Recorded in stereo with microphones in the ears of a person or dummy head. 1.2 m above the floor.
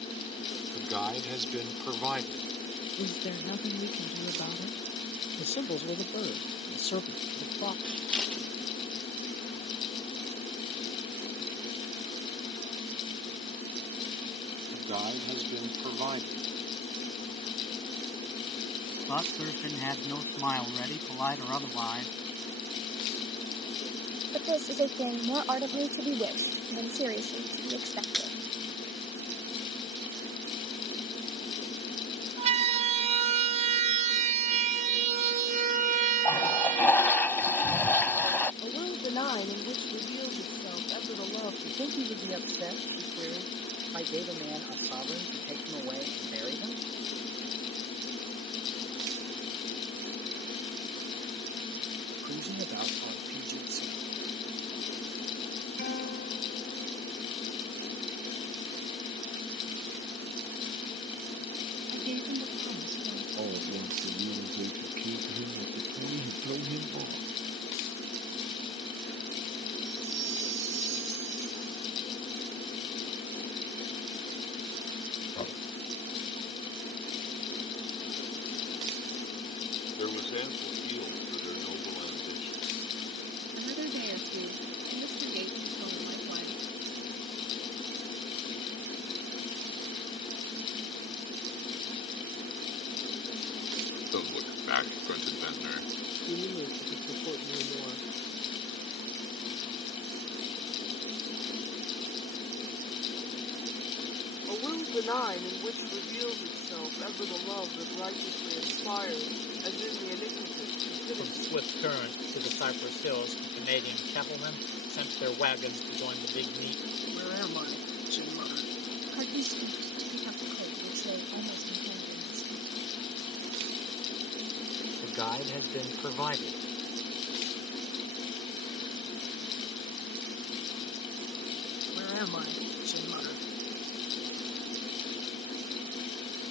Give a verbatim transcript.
The guide has been provided. Is there nothing we can do about it? The symbols were the bird, the serpent, the fox. The guide has been provided. Bus Thurston had no smile ready, polite or otherwise. But this is a thing more ardently to be wished than seriously to be expected. A world benign in which reveals itself ever the love. You think he would be upset, she queried, if I gave a man a sovereign to take them away and bury them? Cruising about on Puget Sound. I gave him the promise. All at once the realization came to him that the pony had thrown him off. There was ample field for their noble ambition. Another day or two, and Mister Yates was going likewise. Don't look back, grunted Ventnor. He knew it could report no more. A world benign in which reveals itself ever the love that righteously inspires, as in the iniquitous stupidity. From Swift Current to the Cypress Hills, the Canadian cattlemen sent their wagons to join the big meet. Where am I? Jim muttered. Hardly speak to pick up the coat, which lay almost entangled in his feet. The guide has been provided. Where am I? Jim muttered.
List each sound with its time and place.
0.7 s a man speaking: centre (ahead or behind)
3.0 s a woman speaking: 40° left (ahead or behind)
5.4 s a man speaking: 30° left (ahead or behind)
7.8 s scissors: 5° left (ahead or behind)
14.7 s a man speaking: 30° right (ahead or behind)
19.1 s a man speaking: 10° left (ahead or behind)
24.3 s a woman speaking: 15° right (ahead or behind)
27.7 s a dropped coin: 5° left (ahead or behind)
32.4 s a siren: 35° right (ahead or behind); by 37.2 s 45° right (ahead or behind)
36.2 s a toilet flushing: 10° left (ahead or behind)
38.6 s a woman speaking: 25° left (ahead or behind)
41.6 s a man speaking: 10° right (ahead or behind)
52.2 s a man speaking: 55° right (ahead or behind)
55.8 s a guitar: 55° left (ahead or behind)
61.9 s a woman speaking: 45° right (ahead or behind)
63.4 s a man speaking: 40° right (ahead or behind)
69.8 s a chime: 45° right (ahead or behind)
75.3 s knocking: 30° left (ahead or behind)
80.0 s a man speaking: 35° left (ahead or behind)
83.5 s a woman speaking: 60° right (ahead or behind)
94.1 s a man speaking: 65° left (ahead or behind)
96.3 s a woman speaking: 25° left (ahead or behind)
104.5 s a woman speaking: 15° left (ahead or behind)
111.2 s a man speaking: 50° left (ahead or behind)
117.1 s a woman speaking: 70° left (ahead or behind)
119.1 s a woman speaking: 80° right
125.0 s a man speaking: 10° left (ahead or behind)
131.9 s a woman speaking: 80° left